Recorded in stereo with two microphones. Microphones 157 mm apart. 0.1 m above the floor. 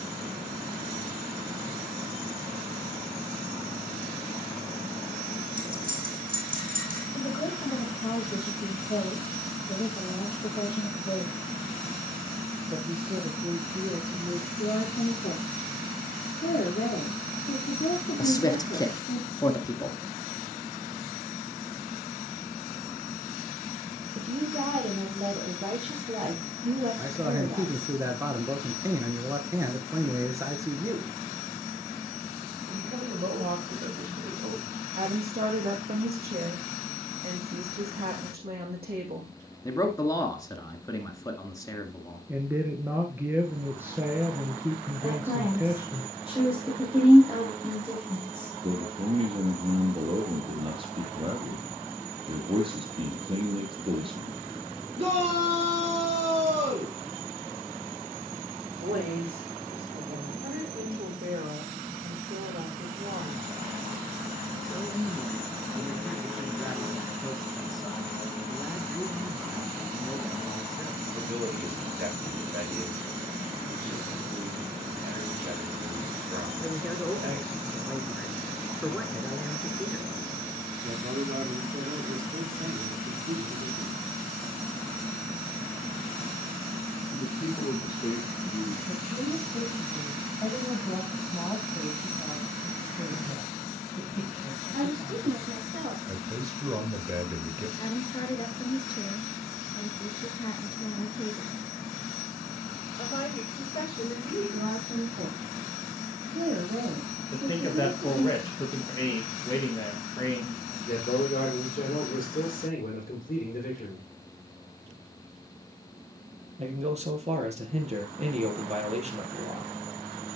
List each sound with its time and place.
5.6 s cutlery clinking: 60° right (ahead or behind), 3.5 m
7.1 s a woman speaking: 30° left (ahead or behind), 4 m
12.7 s a woman speaking: 30° right (ahead or behind), 2 m
14.6 s a woman speaking: 70° left (ahead or behind), 5 m
18.2 s a man speaking: 25° left (ahead or behind), 1.1 m
24.1 s a woman speaking: 45° right (ahead or behind), 3 m
27.0 s a man speaking: 20° right (ahead or behind), 1.3 m
32.7 s a woman speaking: 75° right (ahead or behind), 6 m
34.9 s a woman speaking: 75° right (ahead or behind), 5.5 m
39.6 s a man speaking: 20° left (ahead or behind), 1.7 m
42.3 s a man speaking: 15° right (ahead or behind), 1.4 m
45.0 s a woman speaking: 5° right (ahead or behind), 3 m
48.6 s a man speaking: 35° right (ahead or behind), 1.3 m
55.0 s a shout: 40° right (ahead or behind), 1.9 m
58.8 s a woman speaking: 75° right (ahead or behind), 6 m
60.4 s a woman speaking: 70° right (ahead or behind), 6.5 m
64.6 s a man speaking: centre (ahead or behind), 1.5 m
71.0 s a man speaking: 75° right (ahead or behind), 6 m
76.6 s a man speaking: centre (ahead or behind), 1.3 m
80.8 s a man speaking: 60° right (ahead or behind), 2.5 m
87.1 s a man speaking: 25° left (ahead or behind), 3.5 m
88.9 s a woman speaking: 10° left (ahead or behind), 5 m
94.7 s a woman speaking: 70° right (ahead or behind), 4.5 m
96.1 s a man speaking: 20° right (ahead or behind), 1.8 m
97.8 s a woman speaking: 25° left (ahead or behind), 1.4 m
103.0 s a woman speaking: 25° left (ahead or behind), 6 m
104.5 s a woman speaking: 55° right (ahead or behind), 4 m
107.3 s a man speaking: 20° left (ahead or behind), 2 m
110.9 s a man speaking: 55° left (ahead or behind), 4.5 m
116.6 s a man speaking: 45° right (ahead or behind), 2.5 m